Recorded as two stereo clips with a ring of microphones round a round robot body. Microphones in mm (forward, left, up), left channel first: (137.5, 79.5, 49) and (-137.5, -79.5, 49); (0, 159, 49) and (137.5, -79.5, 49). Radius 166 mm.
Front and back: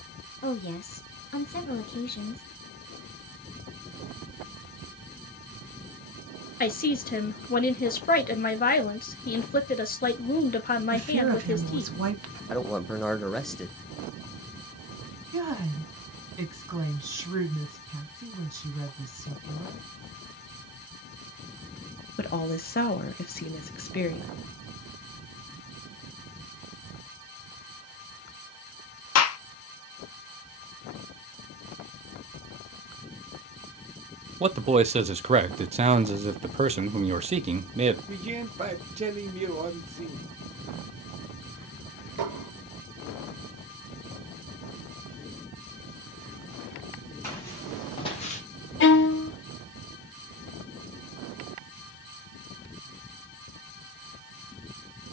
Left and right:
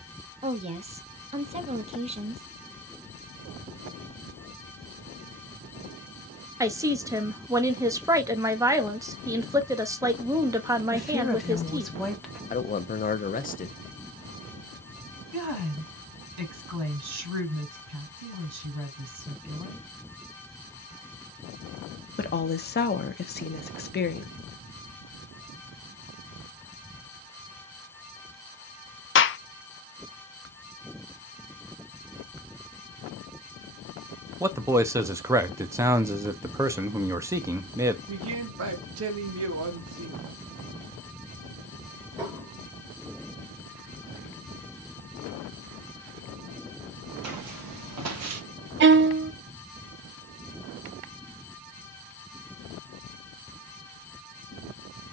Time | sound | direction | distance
0.4 | a woman speaking | 10° right | 1.1 m
6.6 | a woman speaking | 5° left | 1.0 m
10.9 | a woman speaking | 150° right | 1.3 m
12.5 | a man speaking | 120° left | 0.6 m
15.3 | a woman speaking | 70° right | 3.5 m
22.2 | a woman speaking | 80° left | 1.0 m
29.1 | a gunshot | 75° left | 0.7 m
34.4 | a man speaking | 120° right | 0.6 m
38.1 | a man speaking | 85° right | 1.3 m
42.2 | dishes clattering | 140° right | 2 m
47.2 | footsteps | 55° right | 3 m
48.8 | a violin | 20° right | 0.6 m